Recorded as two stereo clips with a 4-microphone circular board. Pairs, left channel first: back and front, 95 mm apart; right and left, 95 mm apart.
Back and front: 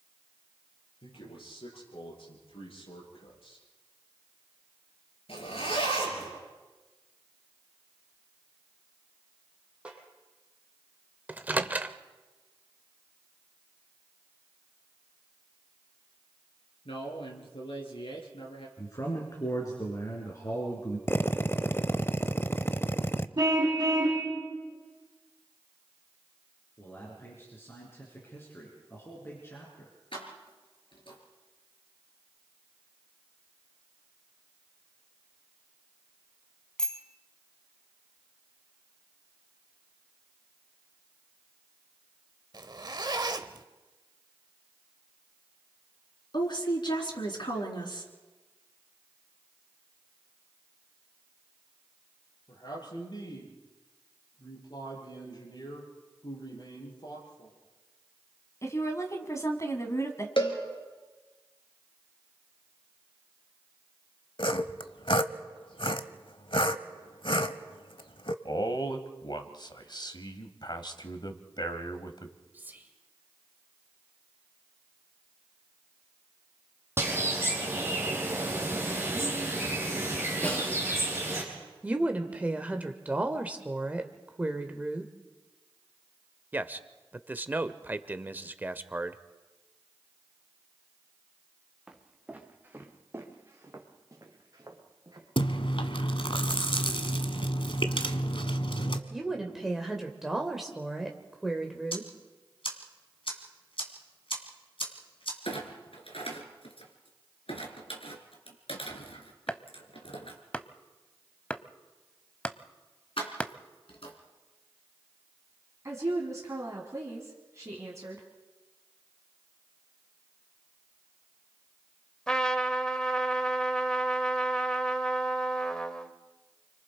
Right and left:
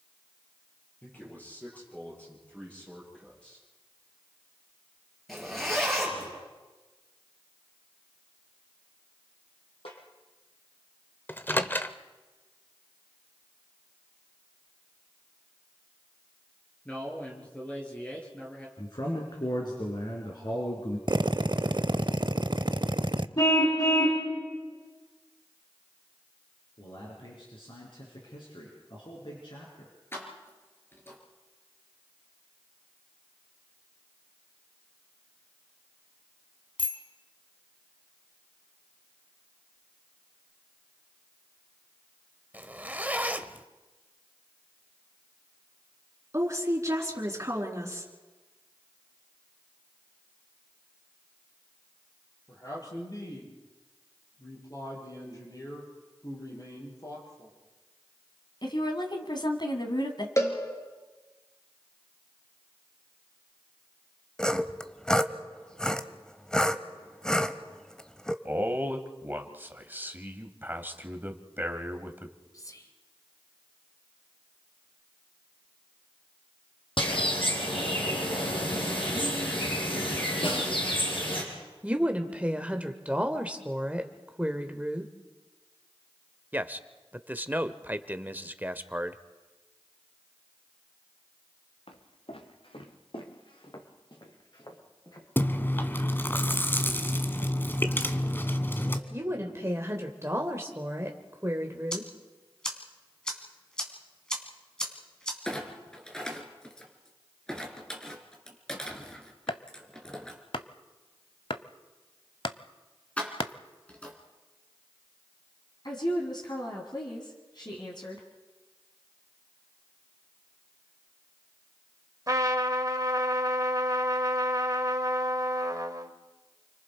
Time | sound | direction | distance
1.0 | a man speaking | 165° right | 8 m
5.3 | a zipper | straight behind | 7.5 m
9.8 | a snare drum | 80° right | 5 m
11.3 | a microwave | 50° right | 0.8 m
16.9 | a man speaking | 170° right | 5 m
18.8 | a man speaking | 130° right | 4 m
21.1 | a drill | 120° left | 0.6 m
23.4 | a car horn | 45° right | 7 m
26.8 | a man speaking | 115° right | 5 m
30.1 | keys jangling | 155° right | 4.5 m
36.8 | a bicycle bell | 100° right | 2 m
42.5 | a zipper | 20° left | 0.8 m
46.3 | a woman speaking | 145° left | 4 m
52.5 | a man speaking | 140° right | 9 m
58.6 | a woman speaking | 125° right | 2 m
60.4 | a cowbell | 150° right | 4.5 m
64.4 | sawing | 170° right | 0.8 m
68.5 | a man speaking | 155° left | 1.8 m
72.5 | whispering | 60° right | 1.7 m
77.0 | a bird | 65° right | 4 m
80.4 | a snare drum | 105° right | 9 m
81.8 | a woman speaking | 40° left | 1.3 m
86.5 | a man speaking | 45° left | 0.9 m
91.9 | footsteps | 80° right | 2.5 m
95.4 | chewing | 160° right | 1.1 m
99.1 | a woman speaking | 85° left | 1.5 m
101.9 | ticking | 175° right | 3 m
105.5 | a clunk | 175° right | 3 m
109.5 | chopping | 105° right | 0.7 m
113.2 | keys jangling | 170° right | 3.5 m
115.8 | a woman speaking | 55° right | 3 m
122.3 | a trumpet | 100° left | 1.3 m